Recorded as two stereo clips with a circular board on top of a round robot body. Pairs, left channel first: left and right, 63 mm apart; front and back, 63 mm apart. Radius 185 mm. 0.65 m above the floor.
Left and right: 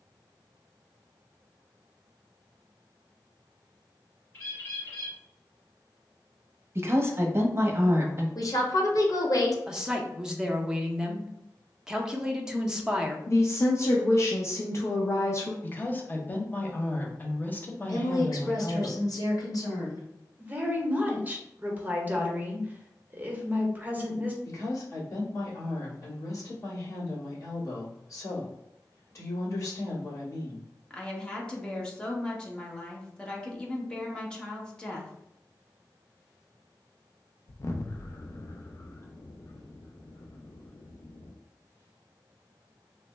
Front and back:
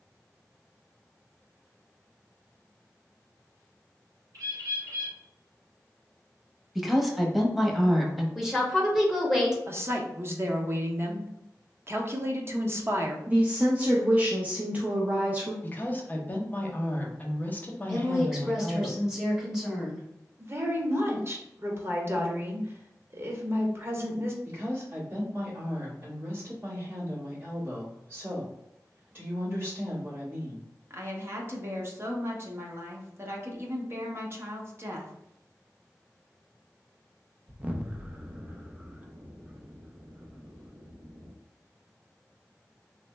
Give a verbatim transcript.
Because I bent my arm and We shall probably go wait. A sight was there awaiting them, calculated to inspire. These censored wishes seem to arise from Because I bent my arm and rested my Emily hand expressed on my her elbow. sincere concern. Very much, replied Dotterine, if my present mis- Because I bent my arm and rested my hand on my elbow, so. Do you understand what I mean? I have had to bear so much in my life that I could even bear my child's death.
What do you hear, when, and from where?
4.3 s a bird: 150° left, 1.5 m
6.8 s a woman speaking: 90° right, 1.0 m
8.3 s a woman speaking: 95° left, 1.2 m
9.7 s a woman speaking: 165° right, 0.9 m
13.3 s a woman speaking: 120° left, 0.8 m
15.6 s a woman speaking: 50° left, 1.0 m
17.9 s a woman speaking: 100° left, 1.8 m
20.4 s a woman speaking: 145° right, 1.1 m
24.4 s a woman speaking: 125° left, 1.8 m
30.9 s a woman speaking: 160° left, 1.2 m
37.5 s an explosion: 115° left, 0.6 m